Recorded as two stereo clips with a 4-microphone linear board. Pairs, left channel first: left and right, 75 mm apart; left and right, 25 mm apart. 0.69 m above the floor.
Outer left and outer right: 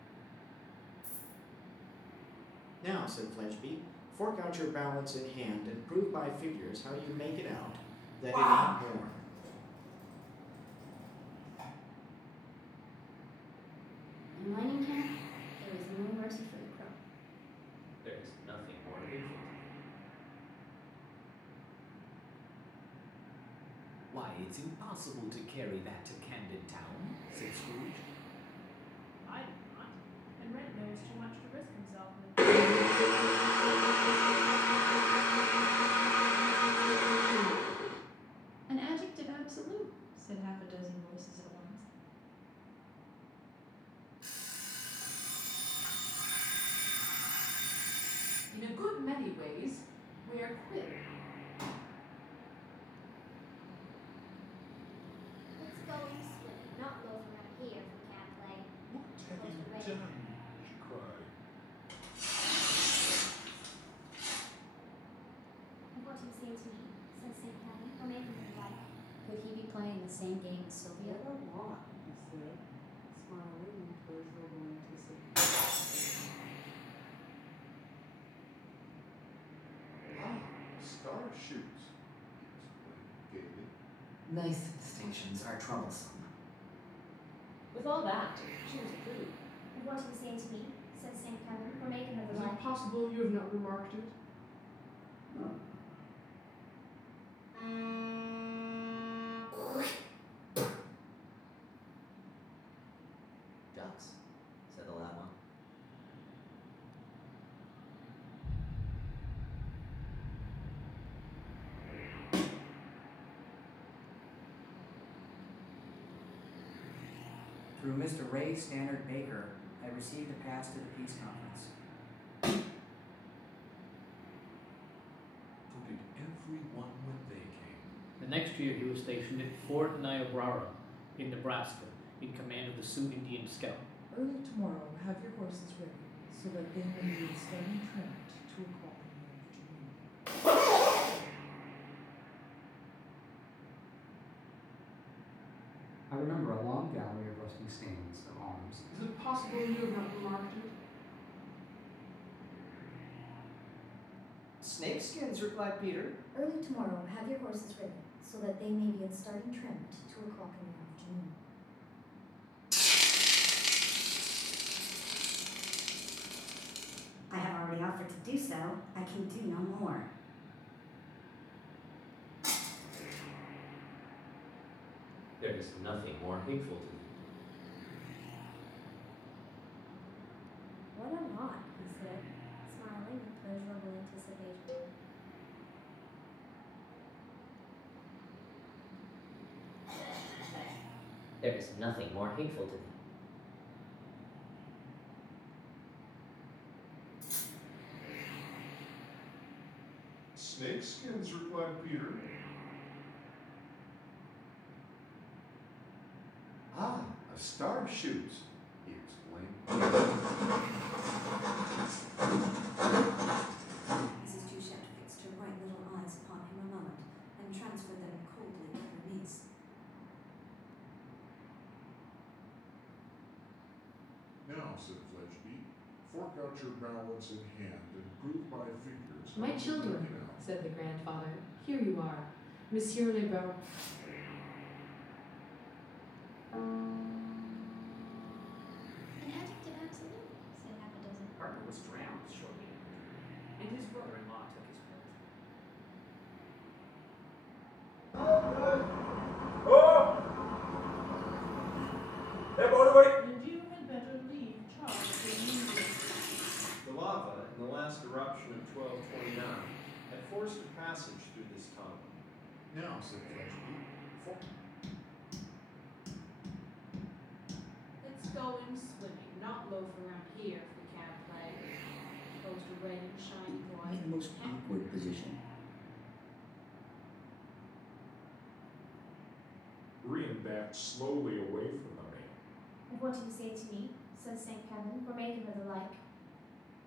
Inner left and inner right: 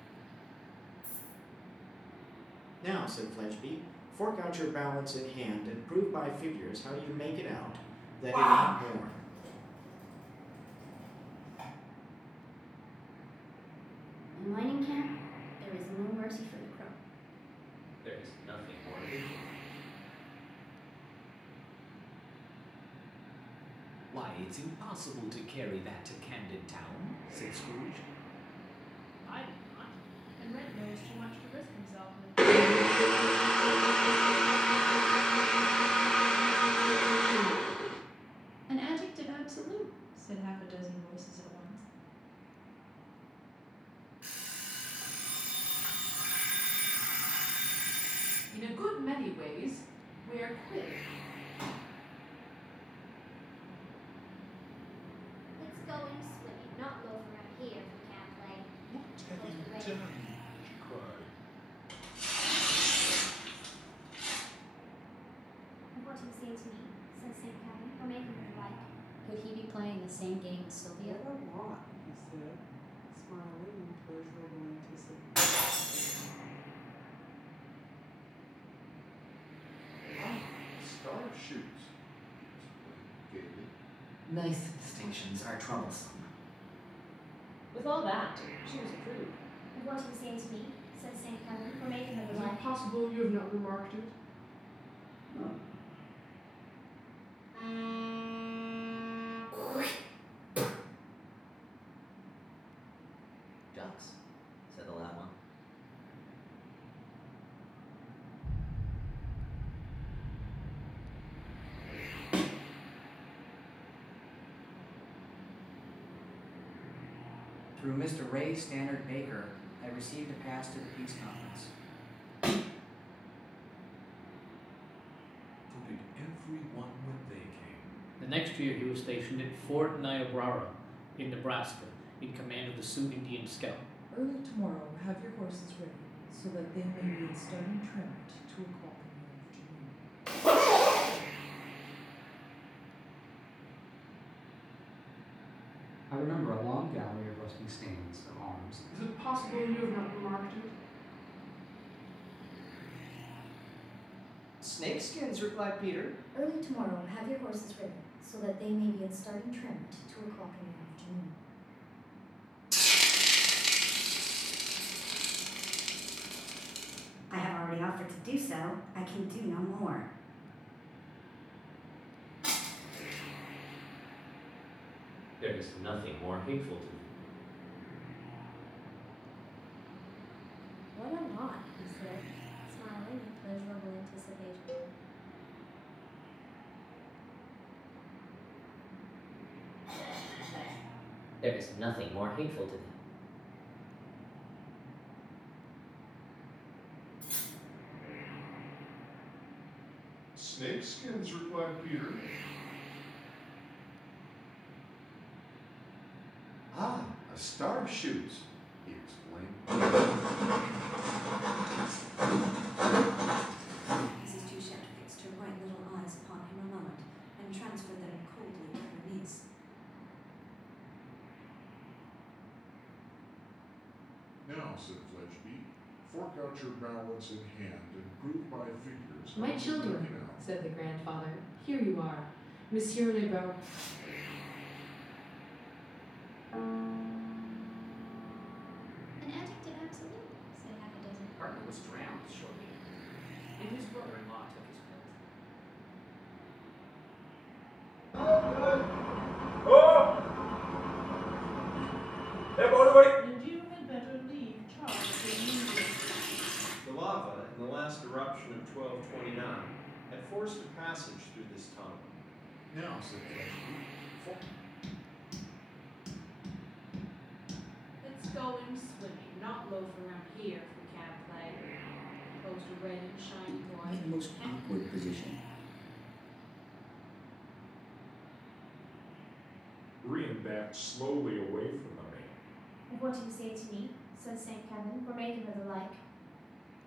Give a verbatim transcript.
Now, said Fledgeby, fork out your balance in hand and prove by figures how you make it out that it ain't more. In mining camp, there is no mercy for the crow. There is nothing more to do. Why, it's impossible to carry that to Camden Town, said Scrooge. I did not, and Red knows too much to risk himself in the An adjective absolute, said half a dozen voices at once. In a good many ways, we're quit. Let's go eastward, not loaf around here if we can't play. What have you done? She cried. What do you seem to me, said Saint Patty, or maybe you're right. Could he be playing the same game as Sylvia? What a lot, he said, smiling and towards the romanticity. Star shoots, gaily. Nice stations are troublesome. With all that, she was a prude. And what are you saying to me, said Saint Patty, or making her the Is it possible you have not remarked it? No. Ducks, said the loud one. Through Mister Ray Stannard Baker, I received a pass to the peace conference. So did everyone when they came. The next year he was stationed at Fort Niobrara in Nebraska in command of the Sioux Indian Scout. Early tomorrow, have your horses ready so that they may be stud and trimmed to accompany you to Virginia. I remember a long gallery of rusting stands of arms. Is it possible you have not remarked it? Snakeskins, replied Peter. Early tomorrow, have your horses ready, so that they may be in starting trimmed to two o'clock in the afternoon. I have already offered to do so. I can do no more. There is nothing more hateful to me. What a lot, he said, smiling with pleasurable anticipation. There is nothing more hateful to me. Snakeskins, replied Peter. Ah, a star shoots, he explained. Missus Duchette fixed her bright little eyes upon him a moment, and transferred them coldly to her niece. Now, said Fledgeby, fork out your balance in hand and prove by figures. My children, said the grandfather, here you are, Monsieur Le Beau. An adjective absolute, said half a dozen. Parker was drowned shortly after, and his brother-in-law took his place. And you had better leave Charles immediately. The lava in the last eruption of twelve twenty-nine had forced a passage through this tunnel. Now, said Fletcher, let's go in swimming, not loaf around here if we can't play. Close to red and shiny white. I'm in the most awkward position. Brian backed slowly away from the man. And what do you say to me, said Saint Kevin, for making of the like?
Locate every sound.
1.0 s a dropped coin: 55° right (ahead or behind), 1.3 m
2.8 s a man speaking: centre (ahead or behind), 0.7 m
8.3 s a shout: 65° right (ahead or behind), 1.8 m
14.4 s a woman speaking: 55° right (ahead or behind), 0.9 m
18.0 s a man speaking: 15° right (ahead or behind), 1.4 m
24.1 s a man speaking: 25° right (ahead or behind), 0.5 m
29.3 s a woman speaking: 25° right (ahead or behind), 0.5 m
32.4 s a blender: 25° left (ahead or behind), 0.5 m
38.7 s a woman speaking: 15° right (ahead or behind), 0.6 m
44.2 s an alarm clock: 80° right, 0.7 m
48.5 s a woman speaking: 50° right (ahead or behind), 1.3 m
51.6 s a pop: 70° right (ahead or behind), 1.3 m
55.6 s a woman speaking: 40° right (ahead or behind), 1.0 m
58.9 s a man speaking: 20° right (ahead or behind), 0.7 m
61.9 s tearing paper: 20° left (ahead or behind), 1.1 m
65.9 s a woman speaking: 20° left (ahead or behind), 1.2 m
69.2 s a woman speaking: 30° right (ahead or behind), 0.7 m
71.0 s a woman speaking: 20° right (ahead or behind), 0.9 m
75.3 s breaking glass: 10° left (ahead or behind), 1.0 m
80.1 s a man speaking: 10° left (ahead or behind), 1.1 m
84.3 s a man speaking: 45° right (ahead or behind), 1.5 m
87.7 s a woman speaking: 20° left (ahead or behind), 0.8 m
89.8 s a woman speaking: 55° right (ahead or behind), 1.5 m
92.3 s a woman speaking: 5° right (ahead or behind), 0.8 m
95.3 s a piano: 85° right, 2.0 m
97.5 s a violin: centre (ahead or behind), 0.9 m
99.5 s throat clearing: 70° right (ahead or behind), 0.8 m
103.7 s a man speaking: 50° left (ahead or behind), 0.8 m
108.4 s an explosion: 65° right (ahead or behind), 1.1 m
112.3 s a thud: 55° right (ahead or behind), 0.6 m
117.8 s a man speaking: 30° left (ahead or behind), 0.6 m
122.4 s a thud: 60° right (ahead or behind), 1.7 m
125.7 s a man speaking: 5° right (ahead or behind), 0.8 m
128.2 s a man speaking: 20° right (ahead or behind), 0.6 m
134.1 s a woman speaking: 5° right (ahead or behind), 0.6 m
140.3 s a zipper: 20° left (ahead or behind), 0.8 m
146.1 s a man speaking: 20° left (ahead or behind), 0.8 m
148.9 s a woman speaking: 55° right (ahead or behind), 1.3 m
154.6 s a man speaking: 20° right (ahead or behind), 0.7 m
156.3 s a woman speaking: 15° right (ahead or behind), 1.2 m
162.7 s frying: 5° right (ahead or behind), 0.5 m
167.3 s a woman speaking: 55° right (ahead or behind), 1.4 m
172.4 s breaking glass: 40° right (ahead or behind), 0.8 m
175.4 s a man speaking: 45° right (ahead or behind), 1.2 m
180.9 s a woman speaking: 25° right (ahead or behind), 0.6 m
184.7 s a cowbell: 65° left (ahead or behind), 0.5 m
189.8 s a cough: 40° right (ahead or behind), 1.1 m
191.4 s a man speaking: 10° left (ahead or behind), 1.2 m
197.2 s cutlery clinking: 50° left (ahead or behind), 0.5 m
200.4 s a man speaking: 60° right (ahead or behind), 1.8 m
206.7 s a man speaking: 20° right (ahead or behind), 0.8 m
209.7 s writing: 35° right (ahead or behind), 1.4 m
214.2 s a woman speaking: 30° right (ahead or behind), 1.1 m
218.7 s a snare drum: 25° right (ahead or behind), 0.6 m
224.5 s a man speaking: 30° right (ahead or behind), 0.7 m
229.3 s a woman speaking: centre (ahead or behind), 1.1 m
233.6 s tearing paper: 20° right (ahead or behind), 0.9 m
236.5 s a piano: 65° left (ahead or behind), 0.6 m
239.2 s a woman speaking: 10° left (ahead or behind), 0.7 m
241.4 s a man speaking: 10° right (ahead or behind), 1.1 m
248.1 s a shout: 35° left (ahead or behind), 0.6 m
253.2 s a woman speaking: 30° left (ahead or behind), 1.2 m
254.9 s a running tap: 30° left (ahead or behind), 0.6 m
256.9 s a man speaking: 30° right (ahead or behind), 1.4 m
262.7 s a man speaking: 15° right (ahead or behind), 1.6 m
264.4 s tapping: 30° right (ahead or behind), 1.2 m
268.0 s a woman speaking: 55° right (ahead or behind), 1.3 m
273.5 s a man speaking: 15° right (ahead or behind), 0.5 m
280.0 s a man speaking: 40° right (ahead or behind), 1.6 m
282.9 s a woman speaking: 35° right (ahead or behind), 1.6 m